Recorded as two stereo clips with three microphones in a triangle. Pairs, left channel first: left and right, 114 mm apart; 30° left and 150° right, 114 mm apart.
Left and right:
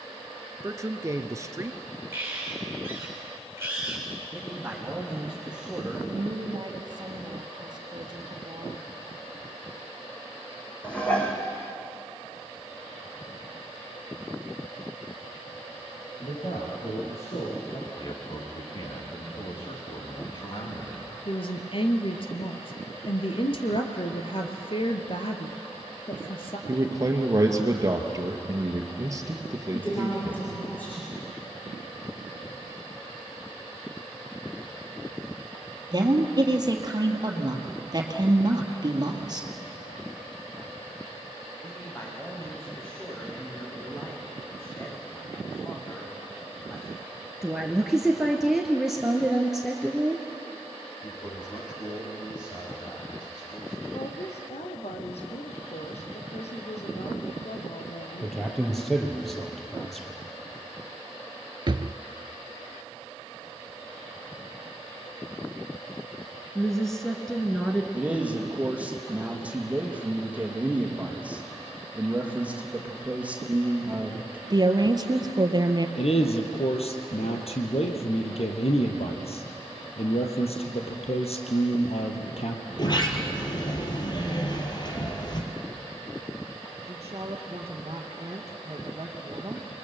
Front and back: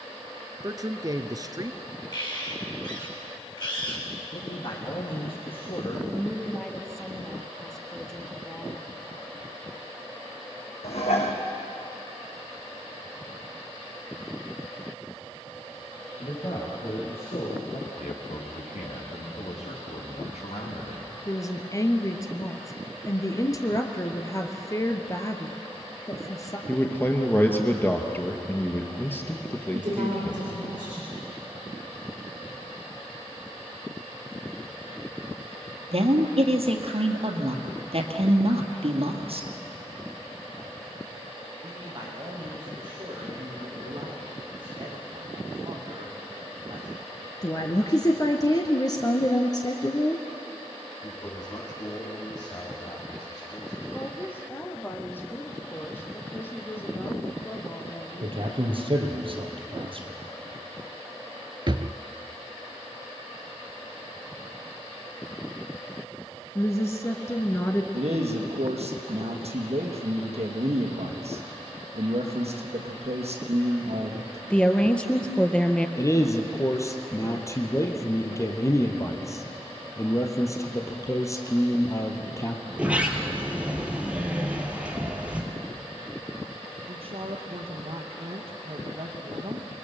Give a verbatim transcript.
Bertram gave the street written by all means the shorter. In the newly lighted sunlight, asked Bertram again. Without, there was still plenty of folk who can, and the doors are closing in surrounding them. There was an angry tumult, and the interrupter would have fared badly, but for some... He would claim the rights of a doctor, and we would instinctively hate him. Then it is a kind of luck that cannot be lost. Do I look as if I did? He responded unexpectedly. You put as much gold in the saddle back as his horse did. Well, his alibi was good, of course, because he was about the club all day. The captain steadied himself to grasp her. Missus Sefton nodded. It is, of course, now too late for me to give any advice in reference to the proposed scheme of... The arrangements for their marriage. It is, of course, now too late for me to give any advice in reference to the proposed scheme of cap... Did Charlotte want him back out, like right at eleven?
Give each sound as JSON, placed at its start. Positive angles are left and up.
{"t": 0.6, "sound": "a man speaking", "azimuth_deg": -130, "distance_m": 1.3}
{"t": 2.1, "sound": "a bird", "azimuth_deg": -20, "distance_m": 4.5}
{"t": 4.3, "sound": "a man speaking", "azimuth_deg": -10, "distance_m": 4.5}
{"t": 6.1, "sound": "a woman speaking", "azimuth_deg": -55, "distance_m": 2.5}
{"t": 10.8, "sound": "dishes clattering", "azimuth_deg": 10, "distance_m": 3.0}
{"t": 16.2, "sound": "a man speaking", "azimuth_deg": 60, "distance_m": 7.0}
{"t": 18.0, "sound": "a man speaking", "azimuth_deg": 45, "distance_m": 8.0}
{"t": 21.3, "sound": "a woman speaking", "azimuth_deg": 80, "distance_m": 1.9}
{"t": 26.7, "sound": "a man speaking", "azimuth_deg": -40, "distance_m": 2.5}
{"t": 29.7, "sound": "a woman speaking", "azimuth_deg": 165, "distance_m": 6.5}
{"t": 35.9, "sound": "a woman speaking", "azimuth_deg": -140, "distance_m": 2.5}
{"t": 41.6, "sound": "a man speaking", "azimuth_deg": 160, "distance_m": 9.0}
{"t": 47.4, "sound": "a woman speaking", "azimuth_deg": -5, "distance_m": 1.5}
{"t": 51.0, "sound": "a man speaking", "azimuth_deg": 70, "distance_m": 8.5}
{"t": 53.9, "sound": "a woman speaking", "azimuth_deg": 100, "distance_m": 3.5}
{"t": 58.2, "sound": "a man speaking", "azimuth_deg": 180, "distance_m": 3.5}
{"t": 61.7, "sound": "a drawer", "azimuth_deg": -120, "distance_m": 0.6}
{"t": 66.5, "sound": "a woman speaking", "azimuth_deg": 10, "distance_m": 1.4}
{"t": 67.9, "sound": "a man speaking", "azimuth_deg": -170, "distance_m": 4.0}
{"t": 74.5, "sound": "a woman speaking", "azimuth_deg": -50, "distance_m": 1.8}
{"t": 76.0, "sound": "a man speaking", "azimuth_deg": 90, "distance_m": 2.5}
{"t": 82.7, "sound": "a sliding door", "azimuth_deg": 135, "distance_m": 2.5}
{"t": 86.9, "sound": "a woman speaking", "azimuth_deg": -145, "distance_m": 2.5}